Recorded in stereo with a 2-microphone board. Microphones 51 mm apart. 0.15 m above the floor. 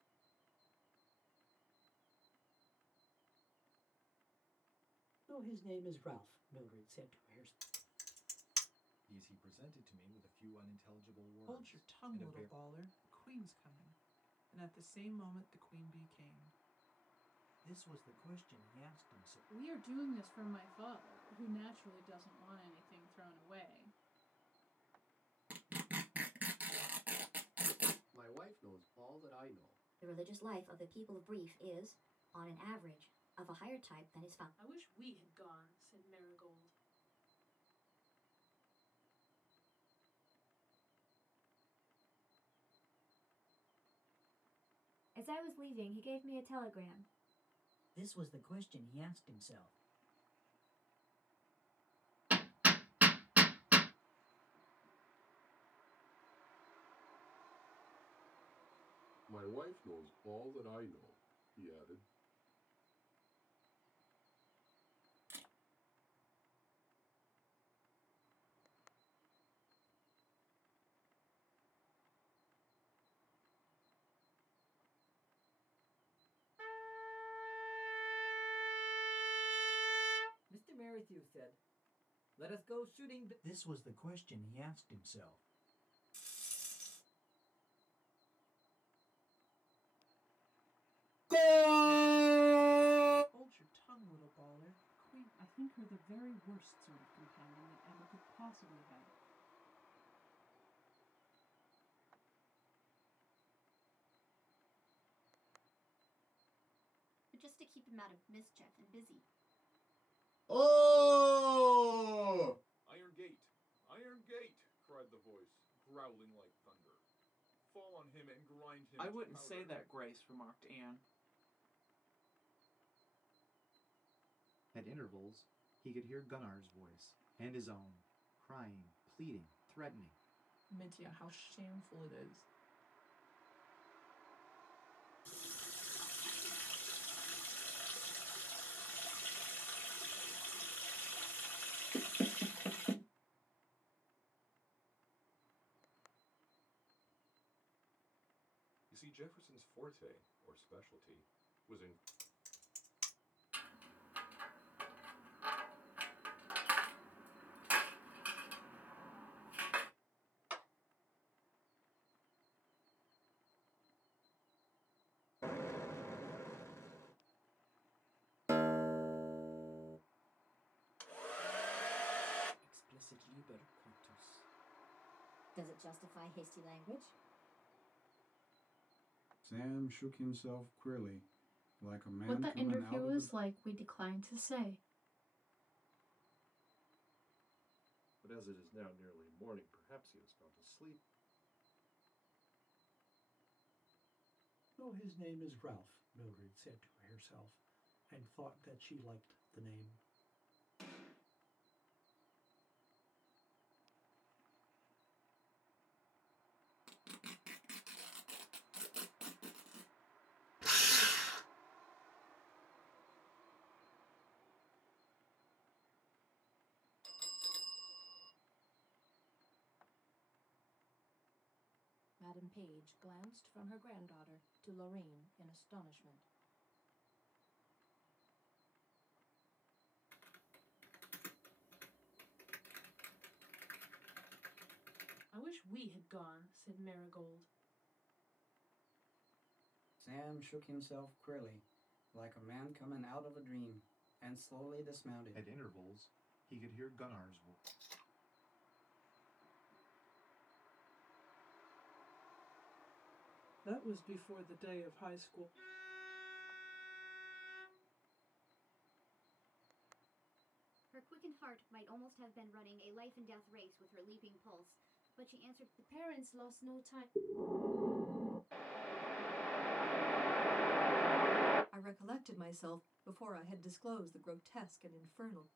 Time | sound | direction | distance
5.3 | a man speaking | 10° left (ahead or behind) | 1.2 m
7.6 | typing on a keyboard | centre (ahead or behind) | 1.6 m
9.1 | a man speaking | 20° right (ahead or behind) | 1.4 m
11.5 | a woman speaking | centre (ahead or behind) | 1.0 m
17.6 | a man speaking | 25° left (ahead or behind) | 1.1 m
19.5 | a woman speaking | 10° right (ahead or behind) | 1.4 m
25.5 | tearing paper | 30° right (ahead or behind) | 1.1 m
28.1 | a man speaking | centre (ahead or behind) | 1.5 m
30.0 | a woman speaking | 20° right (ahead or behind) | 1.4 m
34.6 | a woman speaking | centre (ahead or behind) | 2.0 m
45.1 | a woman speaking | 35° right (ahead or behind) | 1.6 m
48.0 | a man speaking | 15° left (ahead or behind) | 1.7 m
52.3 | hammering | 30° right (ahead or behind) | 0.8 m
59.3 | a man speaking | 30° left (ahead or behind) | 1.8 m
65.3 | a camera shutter | 50° right (ahead or behind) | 0.9 m
76.6 | a trumpet | 25° right (ahead or behind) | 1.1 m
80.5 | a man speaking | 30° left (ahead or behind) | 2 m
83.4 | a man speaking | 30° left (ahead or behind) | 2 m
86.1 | a rattle | 15° left (ahead or behind) | 1.7 m
91.3 | a shout | 20° right (ahead or behind) | 1.2 m
93.3 | a woman speaking | 25° left (ahead or behind) | 1.2 m
95.4 | a woman speaking | 40° left (ahead or behind) | 2 m
107.3 | a woman speaking | 15° right (ahead or behind) | 1.1 m
110.5 | a shout | 5° right (ahead or behind) | 1.7 m
112.9 | a man speaking | 15° left (ahead or behind) | 1.0 m
119.0 | a woman speaking | 20° left (ahead or behind) | 1.0 m
124.7 | a man speaking | 15° right (ahead or behind) | 1.5 m
130.7 | a woman speaking | 5° left (ahead or behind) | 1.7 m
135.2 | a running tap | 35° left (ahead or behind) | 1.0 m
141.9 | knocking | 30° left (ahead or behind) | 0.9 m
148.9 | a man speaking | 20° left (ahead or behind) | 1.4 m
152.1 | typing on a keyboard | 10° left (ahead or behind) | 1.6 m
153.5 | scissors | 30° right (ahead or behind) | 0.6 m
160.5 | a clap | 25° right (ahead or behind) | 1.3 m
165.4 | an explosion | 65° left (ahead or behind) | 0.7 m
168.5 | a guitar | 70° right (ahead or behind) | 0.6 m
171.0 | a hair dryer | 30° left (ahead or behind) | 1.0 m
172.6 | a woman speaking | 25° right (ahead or behind) | 1.2 m
175.6 | a woman speaking | 15° left (ahead or behind) | 1.6 m
179.4 | a man speaking | 35° left (ahead or behind) | 2 m
182.3 | a woman speaking | 30° right (ahead or behind) | 1.2 m
188.2 | a man speaking | 30° left (ahead or behind) | 1.3 m
194.8 | a man speaking | 30° left (ahead or behind) | 2 m
200.8 | a gunshot | 10° left (ahead or behind) | 1.2 m
206.9 | tearing paper | 15° right (ahead or behind) | 0.9 m
210.6 | a drill | 5° right (ahead or behind) | 1.6 m
217.0 | a bell | 10° left (ahead or behind) | 0.7 m
222.2 | a woman speaking | 15° left (ahead or behind) | 1.7 m
230.1 | typing on a keyboard | 40° left (ahead or behind) | 0.9 m
235.3 | a woman speaking | 20° right (ahead or behind) | 1.6 m
240.0 | a man speaking | 25° left (ahead or behind) | 1.8 m
245.3 | a man speaking | 20° left (ahead or behind) | 2 m
247.6 | tape being pulled | 25° left (ahead or behind) | 1.5 m
253.7 | a woman speaking | 35° left (ahead or behind) | 1.7 m
255.6 | a violin | 10° left (ahead or behind) | 1.3 m
260.9 | a woman speaking | 35° right (ahead or behind) | 1.5 m
265.8 | a woman speaking | 15° right (ahead or behind) | 1.3 m
267.1 | breathing | centre (ahead or behind) | 0.6 m
268.5 | a whoosh | 15° left (ahead or behind) | 1.9 m
271.7 | a woman speaking | 5° right (ahead or behind) | 1.1 m